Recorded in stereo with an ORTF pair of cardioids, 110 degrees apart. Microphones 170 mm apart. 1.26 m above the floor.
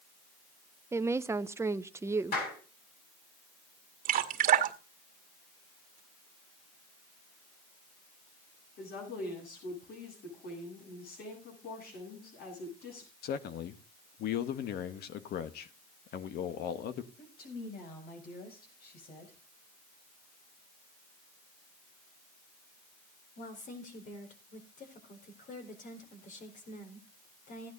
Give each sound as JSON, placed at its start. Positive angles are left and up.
{"t": 0.9, "sound": "a woman speaking", "azimuth_deg": -15, "distance_m": 0.8}
{"t": 2.3, "sound": "a clap", "azimuth_deg": 60, "distance_m": 9.0}
{"t": 4.0, "sound": "dripping", "azimuth_deg": -60, "distance_m": 1.9}
{"t": 8.8, "sound": "a woman speaking", "azimuth_deg": 65, "distance_m": 10.0}
{"t": 13.2, "sound": "a man speaking", "azimuth_deg": 65, "distance_m": 1.5}
{"t": 17.2, "sound": "a woman speaking", "azimuth_deg": 65, "distance_m": 7.5}
{"t": 23.4, "sound": "a woman speaking", "azimuth_deg": 50, "distance_m": 4.5}